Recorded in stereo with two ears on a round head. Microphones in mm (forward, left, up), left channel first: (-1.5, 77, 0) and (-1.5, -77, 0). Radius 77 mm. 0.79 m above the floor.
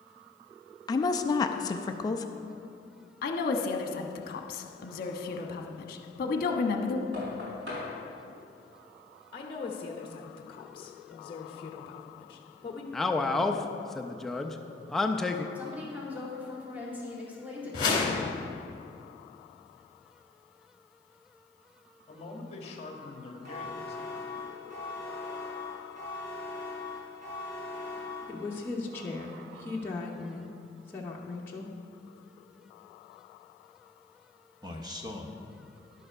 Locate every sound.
0.9 s a woman speaking: 20° left (ahead or behind), 0.6 m
3.2 s a woman speaking: 55° left (ahead or behind), 1.2 m
7.1 s knocking: 80° right, 4 m
9.3 s a woman speaking: 30° left (ahead or behind), 1.0 m
12.9 s a man speaking: centre (ahead or behind), 0.5 m
15.6 s a woman speaking: 10° right (ahead or behind), 1.9 m
17.7 s a whoosh: 30° left (ahead or behind), 3 m
22.1 s a man speaking: 35° left (ahead or behind), 1.6 m
23.4 s a buzzer: 50° right (ahead or behind), 4 m
28.3 s a woman speaking: 15° left (ahead or behind), 0.9 m
34.6 s a man speaking: 25° right (ahead or behind), 0.8 m